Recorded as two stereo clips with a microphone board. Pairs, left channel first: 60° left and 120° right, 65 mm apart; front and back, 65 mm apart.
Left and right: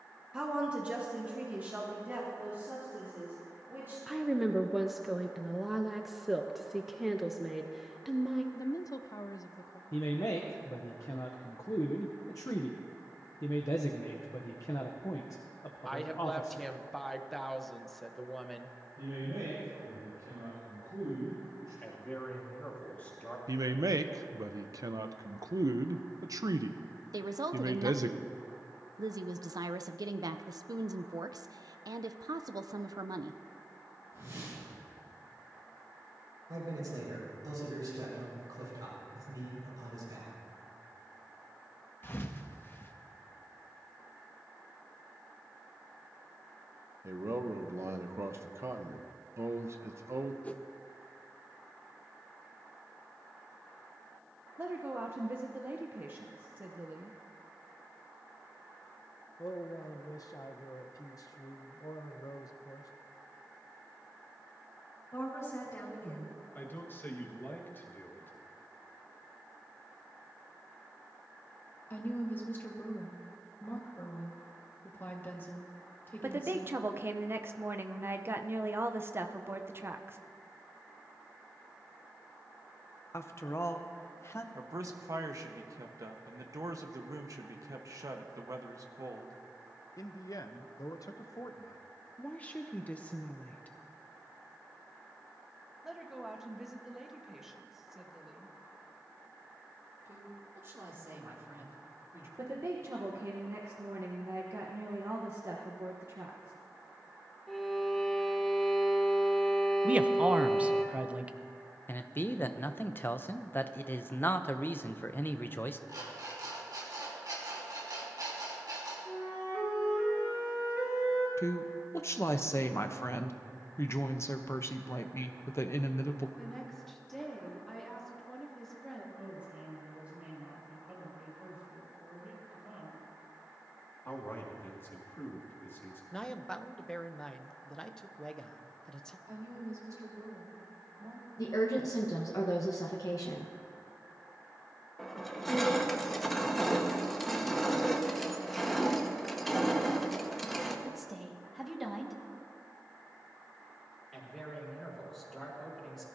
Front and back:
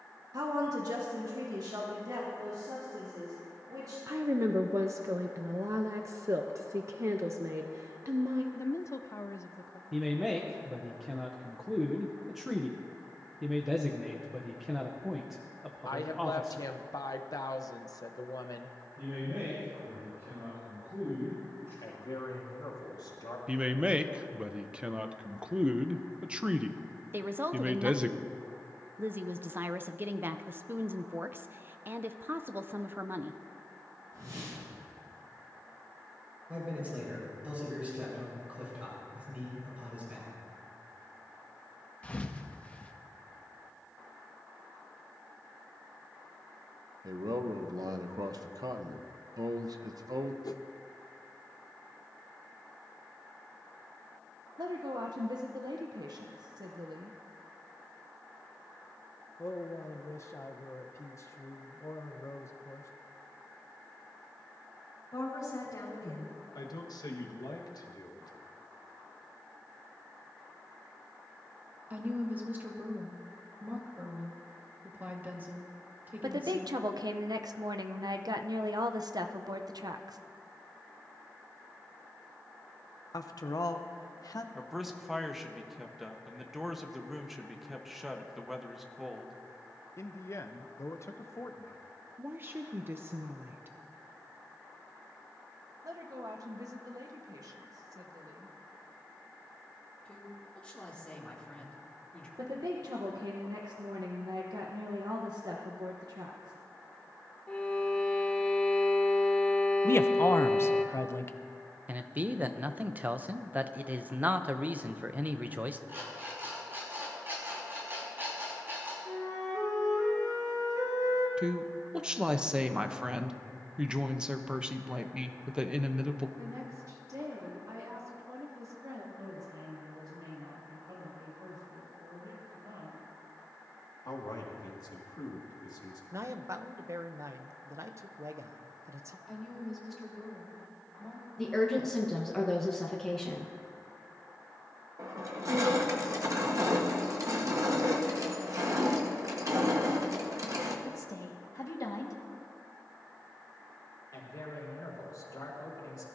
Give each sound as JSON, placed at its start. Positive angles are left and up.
{"t": 0.3, "sound": "a woman speaking", "azimuth_deg": 165, "distance_m": 1.3}
{"t": 4.1, "sound": "a woman speaking", "azimuth_deg": 155, "distance_m": 0.6}
{"t": 8.5, "sound": "a woman speaking", "azimuth_deg": 40, "distance_m": 0.5}
{"t": 9.9, "sound": "a man speaking", "azimuth_deg": 95, "distance_m": 0.8}
{"t": 15.8, "sound": "a woman speaking", "azimuth_deg": -25, "distance_m": 0.9}
{"t": 19.0, "sound": "a man speaking", "azimuth_deg": -140, "distance_m": 5.5}
{"t": 21.8, "sound": "a man speaking", "azimuth_deg": -5, "distance_m": 2.5}
{"t": 23.5, "sound": "a man speaking", "azimuth_deg": -110, "distance_m": 0.7}
{"t": 27.1, "sound": "a woman speaking", "azimuth_deg": -125, "distance_m": 0.6}
{"t": 34.1, "sound": "a whoosh", "azimuth_deg": -155, "distance_m": 4.5}
{"t": 36.5, "sound": "a man speaking", "azimuth_deg": -115, "distance_m": 5.0}
{"t": 42.0, "sound": "a thud", "azimuth_deg": 55, "distance_m": 0.7}
{"t": 47.0, "sound": "a man speaking", "azimuth_deg": -165, "distance_m": 0.8}
{"t": 50.4, "sound": "a whoosh", "azimuth_deg": -5, "distance_m": 0.5}
{"t": 54.6, "sound": "a woman speaking", "azimuth_deg": 180, "distance_m": 0.7}
{"t": 59.4, "sound": "a man speaking", "azimuth_deg": 40, "distance_m": 0.9}
{"t": 65.1, "sound": "a woman speaking", "azimuth_deg": 15, "distance_m": 4.0}
{"t": 66.5, "sound": "a man speaking", "azimuth_deg": 5, "distance_m": 1.5}
{"t": 71.9, "sound": "a woman speaking", "azimuth_deg": 115, "distance_m": 1.7}
{"t": 76.2, "sound": "a woman speaking", "azimuth_deg": -170, "distance_m": 0.7}
{"t": 83.1, "sound": "a man speaking", "azimuth_deg": 15, "distance_m": 0.8}
{"t": 84.5, "sound": "a man speaking", "azimuth_deg": -95, "distance_m": 1.2}
{"t": 90.0, "sound": "a man speaking", "azimuth_deg": 40, "distance_m": 0.7}
{"t": 92.2, "sound": "a woman speaking", "azimuth_deg": 125, "distance_m": 0.6}
{"t": 95.8, "sound": "a woman speaking", "azimuth_deg": 155, "distance_m": 1.3}
{"t": 100.0, "sound": "a woman speaking", "azimuth_deg": -75, "distance_m": 2.5}
{"t": 102.4, "sound": "a woman speaking", "azimuth_deg": -165, "distance_m": 1.0}
{"t": 107.5, "sound": "a violin", "azimuth_deg": -10, "distance_m": 1.0}
{"t": 109.8, "sound": "a man speaking", "azimuth_deg": -50, "distance_m": 0.7}
{"t": 111.9, "sound": "a man speaking", "azimuth_deg": 115, "distance_m": 0.6}
{"t": 115.9, "sound": "an alarm clock", "azimuth_deg": -125, "distance_m": 4.5}
{"t": 119.0, "sound": "a flute", "azimuth_deg": 180, "distance_m": 3.5}
{"t": 121.4, "sound": "a woman speaking", "azimuth_deg": 105, "distance_m": 0.8}
{"t": 126.4, "sound": "a woman speaking", "azimuth_deg": 145, "distance_m": 2.5}
{"t": 129.2, "sound": "a woman speaking", "azimuth_deg": 170, "distance_m": 6.0}
{"t": 134.1, "sound": "a man speaking", "azimuth_deg": 5, "distance_m": 2.0}
{"t": 136.1, "sound": "a man speaking", "azimuth_deg": 140, "distance_m": 0.7}
{"t": 139.3, "sound": "a woman speaking", "azimuth_deg": -90, "distance_m": 4.0}
{"t": 141.4, "sound": "a woman speaking", "azimuth_deg": 85, "distance_m": 1.2}
{"t": 145.0, "sound": "crushing", "azimuth_deg": 150, "distance_m": 1.3}
{"t": 150.8, "sound": "a woman speaking", "azimuth_deg": -30, "distance_m": 1.7}
{"t": 154.1, "sound": "a man speaking", "azimuth_deg": -25, "distance_m": 4.0}